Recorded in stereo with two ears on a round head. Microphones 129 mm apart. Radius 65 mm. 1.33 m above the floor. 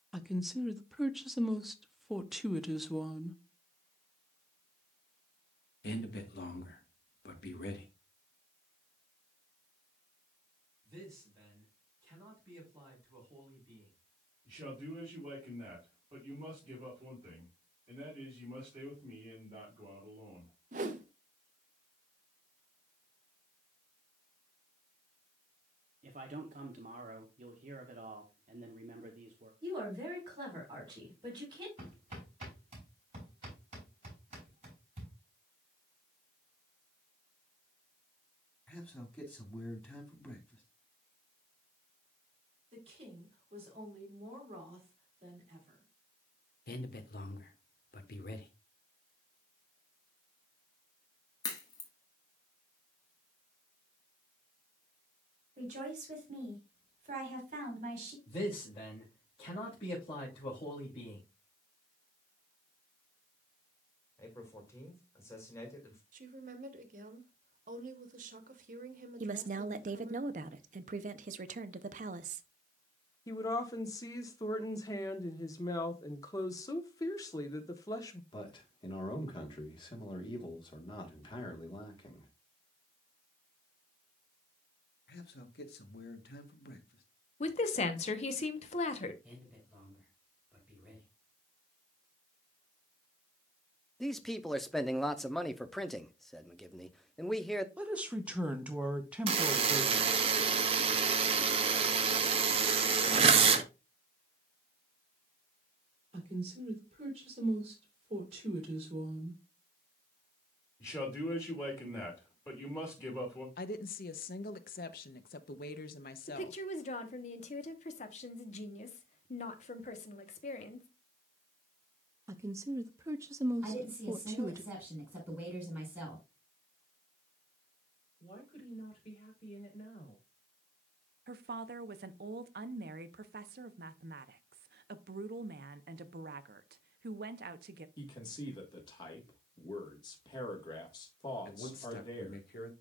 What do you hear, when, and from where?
0.1 s a woman speaking: centre (ahead or behind), 0.7 m
5.8 s a man speaking: 85° left, 1.6 m
10.8 s a man speaking: 25° right (ahead or behind), 4 m
14.4 s a man speaking: 35° right (ahead or behind), 4.5 m
20.7 s a whoosh: 55° right (ahead or behind), 0.8 m
26.0 s a man speaking: 55° right (ahead or behind), 1.0 m
29.6 s a woman speaking: 30° right (ahead or behind), 4.5 m
31.8 s hammering: 45° right (ahead or behind), 6 m
38.7 s a man speaking: 10° left (ahead or behind), 2.5 m
42.7 s a woman speaking: 45° right (ahead or behind), 3.5 m
46.7 s a man speaking: 70° left (ahead or behind), 1.2 m
51.4 s a crack: 30° left (ahead or behind), 1.6 m
55.6 s a woman speaking: 55° right (ahead or behind), 4 m
58.3 s a man speaking: 40° left (ahead or behind), 3 m
64.2 s a man speaking: 20° left (ahead or behind), 2 m
66.1 s a woman speaking: 60° right (ahead or behind), 1.1 m
69.2 s a woman speaking: 55° right (ahead or behind), 0.6 m
73.3 s a woman speaking: 25° left (ahead or behind), 1.1 m
78.3 s a man speaking: 30° left (ahead or behind), 1.5 m
85.1 s a man speaking: 80° left, 1.2 m
87.4 s a woman speaking: 45° left (ahead or behind), 0.9 m
89.2 s a man speaking: 10° right (ahead or behind), 3.5 m
94.0 s a man speaking: centre (ahead or behind), 0.6 m
97.8 s a woman speaking: 10° right (ahead or behind), 0.7 m
99.3 s a buzzer: 40° right (ahead or behind), 0.8 m
106.1 s a woman speaking: 45° right (ahead or behind), 3.5 m
110.8 s a man speaking: 20° left (ahead or behind), 2 m
113.6 s a woman speaking: 65° left (ahead or behind), 0.8 m
116.3 s a woman speaking: 50° left (ahead or behind), 1.1 m
122.3 s a woman speaking: 20° right (ahead or behind), 0.5 m
123.6 s a woman speaking: 15° right (ahead or behind), 5 m
128.2 s a woman speaking: 40° left (ahead or behind), 4 m
131.3 s a woman speaking: 75° right (ahead or behind), 0.7 m
138.0 s a man speaking: 30° left (ahead or behind), 1.5 m
141.4 s a man speaking: 70° left (ahead or behind), 1.6 m